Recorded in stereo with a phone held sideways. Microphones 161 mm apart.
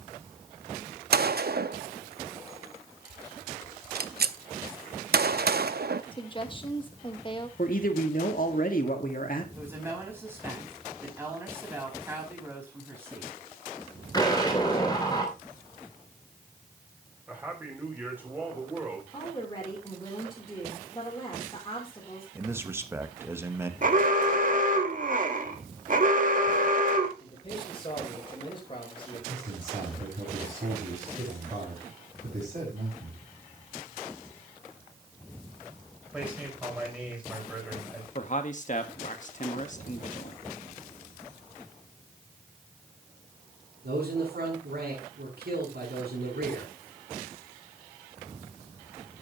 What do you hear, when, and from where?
1.1 s a gunshot: 75° right (ahead or behind), 0.6 m
6.1 s a woman speaking: 30° left (ahead or behind), 1.3 m
7.6 s a man speaking: 60° left (ahead or behind), 1.7 m
9.6 s a woman speaking: 15° right (ahead or behind), 5 m
14.1 s an explosion: 25° left (ahead or behind), 3 m
17.3 s a man speaking: 10° right (ahead or behind), 3.5 m
19.1 s a woman speaking: 20° left (ahead or behind), 3.5 m
22.4 s a man speaking: 15° right (ahead or behind), 1.1 m
23.8 s an alarm: 55° right (ahead or behind), 1.4 m
27.2 s a man speaking: 30° left (ahead or behind), 4 m
29.3 s a man speaking: 50° right (ahead or behind), 5 m
36.1 s a man speaking: 5° right (ahead or behind), 5 m
38.1 s a man speaking: 50° left (ahead or behind), 1.3 m
43.8 s a man speaking: 85° right, 6 m